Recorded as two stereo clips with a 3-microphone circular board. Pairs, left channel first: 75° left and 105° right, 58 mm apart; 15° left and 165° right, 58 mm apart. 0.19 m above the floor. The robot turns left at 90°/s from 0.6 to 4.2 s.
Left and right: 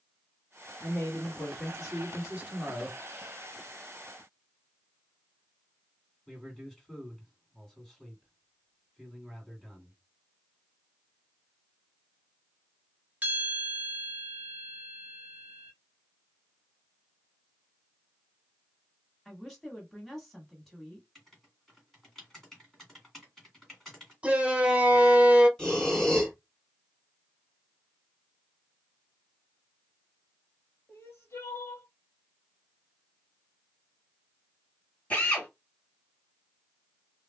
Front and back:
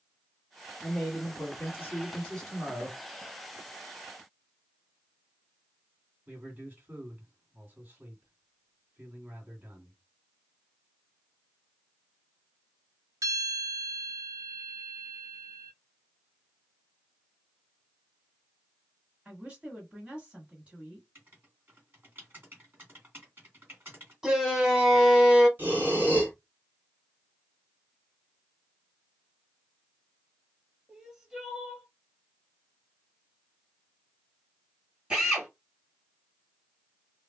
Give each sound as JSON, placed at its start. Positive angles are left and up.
{"t": 0.8, "sound": "a man speaking", "azimuth_deg": 90, "distance_m": 2.0}
{"t": 6.3, "sound": "a man speaking", "azimuth_deg": 155, "distance_m": 2.0}
{"t": 13.2, "sound": "a bell", "azimuth_deg": -160, "distance_m": 1.1}
{"t": 19.2, "sound": "a woman speaking", "azimuth_deg": 155, "distance_m": 1.6}
{"t": 21.1, "sound": "writing", "azimuth_deg": 155, "distance_m": 2.0}
{"t": 24.2, "sound": "a shout", "azimuth_deg": -105, "distance_m": 1.0}
{"t": 25.6, "sound": "breathing", "azimuth_deg": 150, "distance_m": 1.3}
{"t": 30.9, "sound": "crying", "azimuth_deg": 115, "distance_m": 1.4}
{"t": 35.1, "sound": "a drill", "azimuth_deg": 130, "distance_m": 2.5}